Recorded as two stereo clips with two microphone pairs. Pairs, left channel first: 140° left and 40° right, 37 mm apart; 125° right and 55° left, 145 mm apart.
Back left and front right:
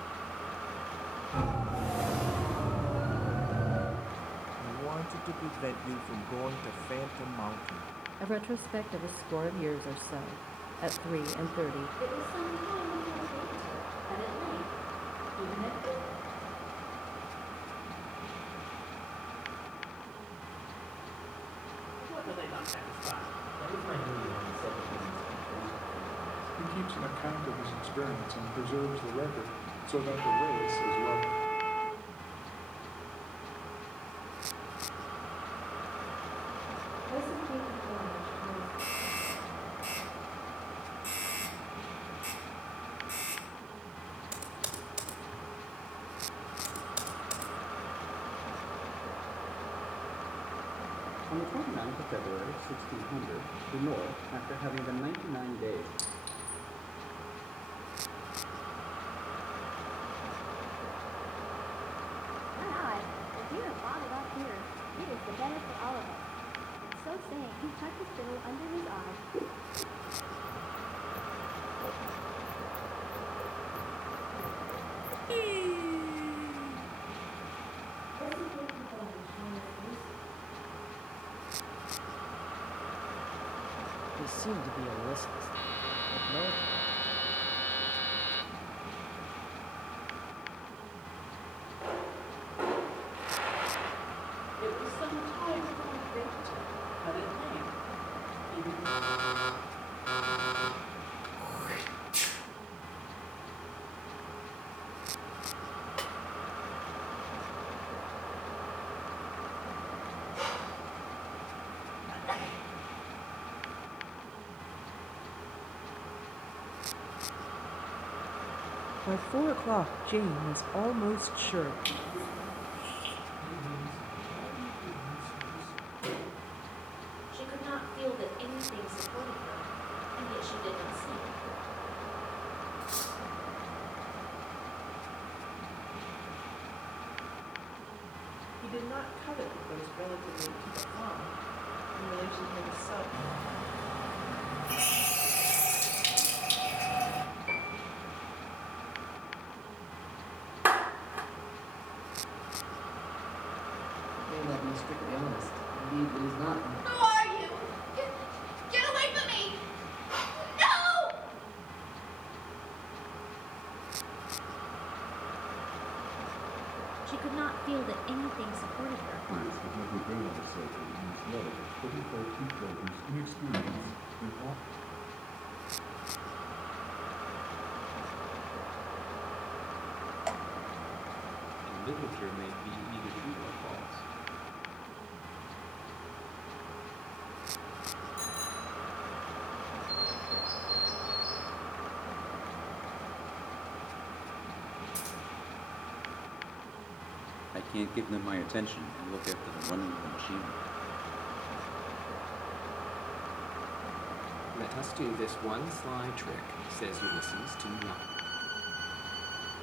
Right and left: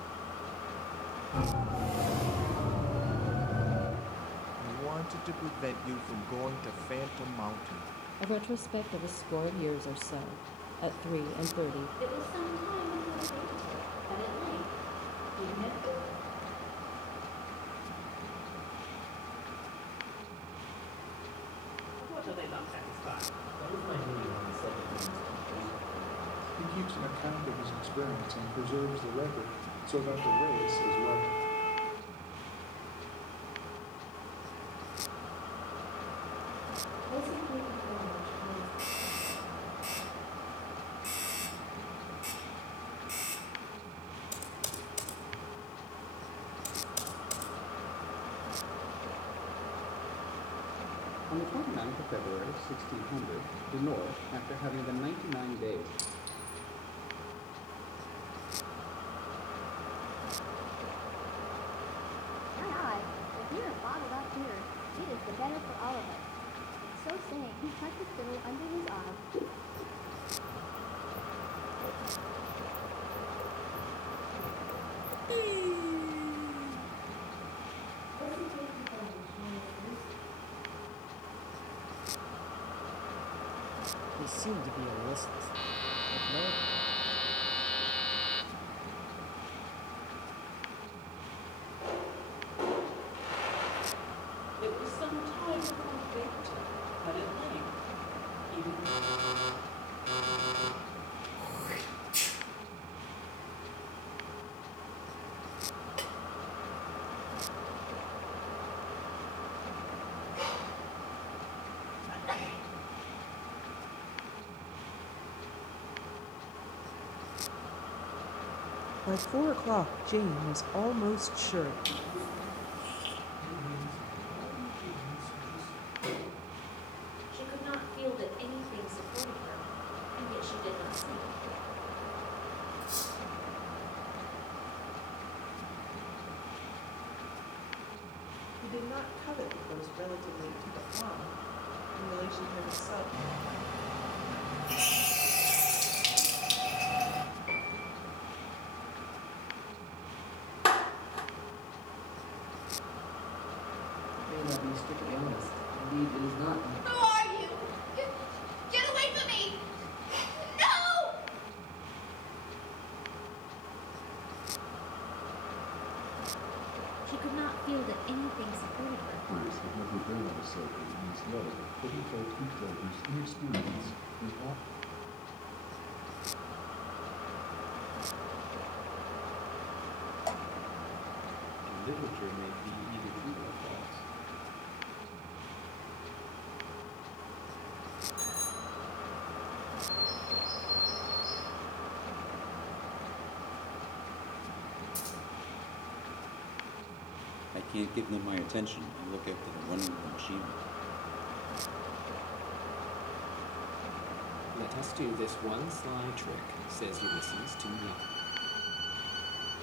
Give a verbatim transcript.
I wanted to prevent you from going to Phantom Mountain. A retrospect of a score of years or so, at three and thirty. It was some time when you were later, but at length, even at four. What do they not satisfy? That is my duty on the second one. He keeps an account of his experiments and preserves the record so that the race is well. On the twenty-ninth of February, sixteen hundred, the North, after having been ninety-nine days, the better for all of us. And so saying, he tucked his fiddle under his arm. He seemed to be a listless, but no. But at length, even by four o'clock, Jane was almost sure. He did not covet those relatively to the farm in relation to himself. May not be strictly honest. Indeed, it is not. Who are you? Get, get away from me! No! She could not feel that anything supported her. Chris had never been on a circle in his letter, but he felt he felt his inexperience was off. The literature may be either true or false. I can't give them my attention and look after the one-woman machine. Let us do this one sly trick, says Ulysses to None.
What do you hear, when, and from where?
1.3 s a siren: 115° right, 9 m; by 3.9 s 110° right, 11 m
4.6 s a man speaking: 145° left, 0.7 m
8.2 s a woman speaking: 80° right, 0.7 m
12.0 s a woman speaking: 85° right, 3 m
15.8 s a cowbell: 120° right, 4 m
22.0 s a man speaking: 160° left, 4 m
23.6 s a man speaking: 75° right, 9.5 m
26.6 s a man speaking: 115° left, 2.5 m
30.2 s a flute: 160° right, 0.7 m
37.1 s a woman speaking: 135° right, 4.5 m
38.8 s a doorbell: 165° left, 5.5 m
44.3 s typing on a keyboard: 100° right, 2.5 m
51.3 s a man speaking: 70° right, 1.4 m
56.0 s a clink: 130° left, 2 m
62.6 s a woman speaking: 55° right, 1.0 m
69.3 s scissors: 140° right, 0.6 m
75.3 s singing: 10° right, 0.5 m
78.2 s a woman speaking: 105° right, 9.5 m
84.2 s a man speaking: 90° left, 0.7 m
85.5 s a buzzer: 155° left, 0.7 m
91.8 s a pop: 85° right, 6 m
94.6 s a woman speaking: 170° right, 6 m
98.8 s an alarm clock: 100° left, 3.5 m
101.4 s throat clearing: 105° right, 5.5 m
106.0 s a snare drum: 85° left, 1.7 m
110.3 s breathing: 130° right, 6.5 m
112.1 s a sneeze: 150° left, 4 m
119.1 s a woman speaking: 170° left, 0.7 m
121.8 s crushing: 175° left, 3 m
123.4 s a man speaking: 80° right, 10 m
126.0 s a door slam: 165° left, 6.5 m
127.3 s a woman speaking: 115° right, 8 m
132.8 s cutlery clinking: 145° right, 6 m
138.6 s a woman speaking: 170° left, 3.5 m
143.1 s a running tap: 145° left, 3 m
147.5 s a piano: 95° right, 8 m
150.7 s a clap: 75° right, 1.7 m
154.2 s a man speaking: 110° right, 3.5 m
156.8 s a shout: 105° right, 4.5 m
160.1 s breathing: 90° left, 1.2 m
167.1 s a woman speaking: 110° right, 2.5 m
169.3 s a man speaking: 65° right, 2.0 m
173.5 s a cupboard door: 150° right, 1.8 m
180.3 s dripping: 100° right, 0.6 m
181.7 s a man speaking: 85° left, 2.5 m
188.2 s a bicycle bell: 140° left, 4 m
189.9 s a bird: 95° right, 1.6 m
194.9 s scissors: 110° right, 6 m
197.5 s a man speaking: 95° left, 1.1 m
204.5 s a man speaking: 95° left, 1.4 m
206.9 s a violin: 80° right, 9.5 m